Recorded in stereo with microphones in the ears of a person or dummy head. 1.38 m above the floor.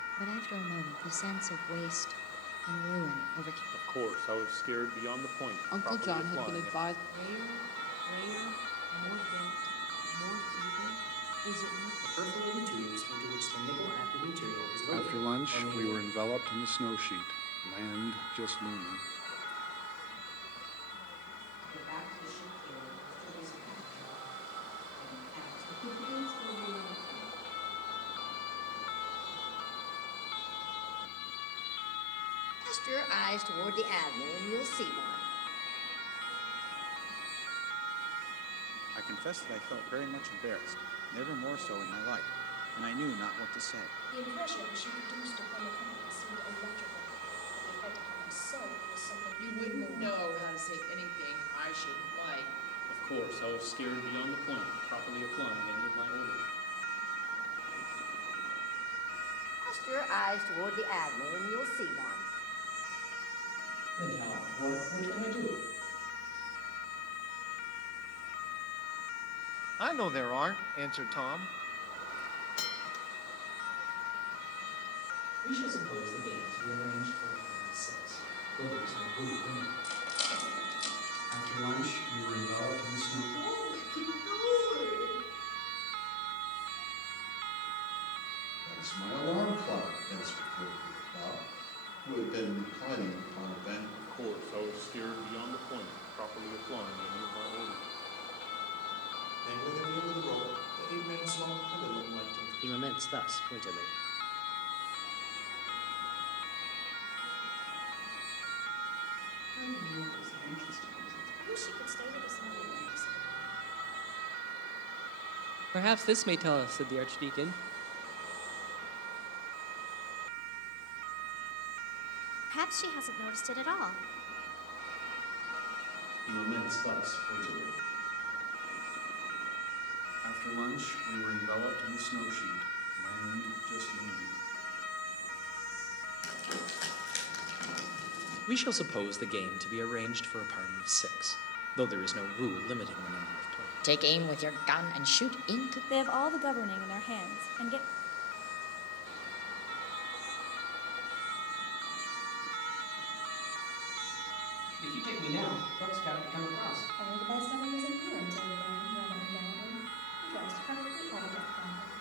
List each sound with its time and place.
0.2 s a woman speaking: 35° left (ahead or behind), 0.8 m
3.7 s a man speaking: 20° right (ahead or behind), 0.7 m
5.7 s a woman speaking: 20° left (ahead or behind), 0.9 m
7.1 s a woman speaking: 75° right (ahead or behind), 1.5 m
12.0 s a man speaking: 60° right (ahead or behind), 3 m
14.9 s a man speaking: 10° right (ahead or behind), 0.7 m
21.6 s a woman speaking: 75° left (ahead or behind), 7 m
25.8 s a woman speaking: 65° left (ahead or behind), 8.5 m
32.6 s a woman speaking: 40° left (ahead or behind), 1.6 m
39.0 s a man speaking: 65° right (ahead or behind), 0.6 m
44.1 s a woman speaking: 25° left (ahead or behind), 4.5 m
49.4 s a woman speaking: 65° left (ahead or behind), 3.5 m
52.9 s a man speaking: 70° left (ahead or behind), 2.0 m
59.6 s a woman speaking: 20° left (ahead or behind), 1.7 m
64.0 s a man speaking: 45° left (ahead or behind), 6.5 m
69.8 s a man speaking: 5° left (ahead or behind), 0.5 m
72.6 s a bell: 70° left (ahead or behind), 2.0 m
75.4 s a man speaking: 25° left (ahead or behind), 6 m
79.8 s a rattle: 30° left (ahead or behind), 5.5 m
81.3 s a man speaking: 75° left (ahead or behind), 8.5 m
83.3 s a woman speaking: 50° left (ahead or behind), 5.5 m
88.7 s a man speaking: 50° left (ahead or behind), 8 m
94.0 s a man speaking: 10° right (ahead or behind), 2.5 m
99.5 s a man speaking: 80° left, 5 m
102.6 s a man speaking: centre (ahead or behind), 0.9 m
109.5 s a woman speaking: 75° left (ahead or behind), 6 m
111.4 s a woman speaking: 80° right, 2.5 m
115.7 s a man speaking: 60° right (ahead or behind), 0.5 m
122.5 s a woman speaking: 80° left, 0.8 m
126.3 s a man speaking: 45° left (ahead or behind), 6.5 m
130.2 s a man speaking: 75° right (ahead or behind), 2.5 m
136.2 s crumpling: 70° left (ahead or behind), 3.5 m
138.5 s a man speaking: centre (ahead or behind), 1.1 m
143.8 s a man speaking: 55° left (ahead or behind), 0.8 m
145.9 s a woman speaking: 35° left (ahead or behind), 0.7 m
154.8 s a man speaking: 40° left (ahead or behind), 7.5 m
157.0 s a woman speaking: 35° right (ahead or behind), 5 m